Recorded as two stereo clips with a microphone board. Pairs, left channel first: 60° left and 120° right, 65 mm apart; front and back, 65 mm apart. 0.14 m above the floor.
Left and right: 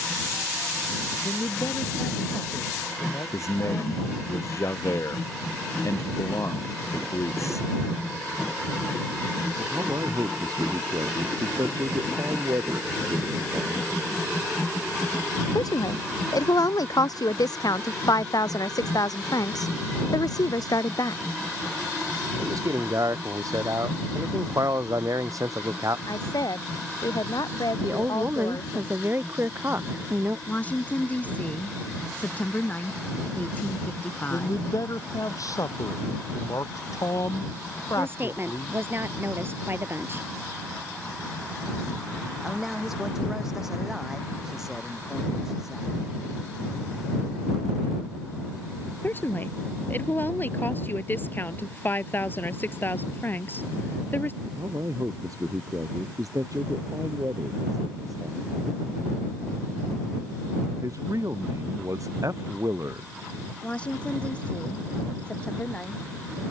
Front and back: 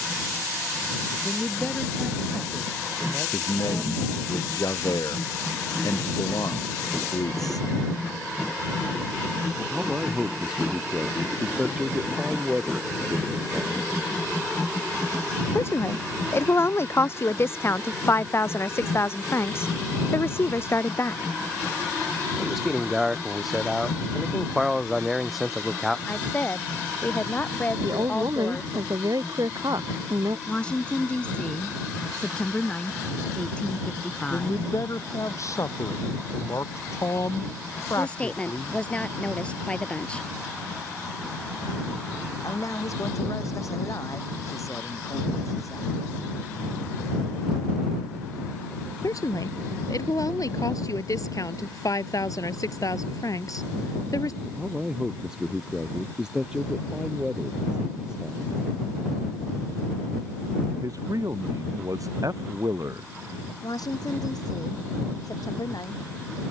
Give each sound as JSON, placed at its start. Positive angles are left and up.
{"t": 1.2, "sound": "a man speaking", "azimuth_deg": 75}
{"t": 3.3, "sound": "a man speaking", "azimuth_deg": 20}
{"t": 9.6, "sound": "a man speaking", "azimuth_deg": -105}
{"t": 15.6, "sound": "a woman speaking", "azimuth_deg": 50}
{"t": 22.4, "sound": "a man speaking", "azimuth_deg": -95}
{"t": 26.1, "sound": "a woman speaking", "azimuth_deg": 65}
{"t": 27.8, "sound": "a woman speaking", "azimuth_deg": -170}
{"t": 30.5, "sound": "a woman speaking", "azimuth_deg": 45}
{"t": 34.3, "sound": "a man speaking", "azimuth_deg": 35}
{"t": 38.0, "sound": "a woman speaking", "azimuth_deg": -70}
{"t": 42.4, "sound": "a man speaking", "azimuth_deg": -35}
{"t": 49.0, "sound": "a woman speaking", "azimuth_deg": 5}
{"t": 54.4, "sound": "a man speaking", "azimuth_deg": -105}
{"t": 60.8, "sound": "a man speaking", "azimuth_deg": -150}
{"t": 63.6, "sound": "a woman speaking", "azimuth_deg": -10}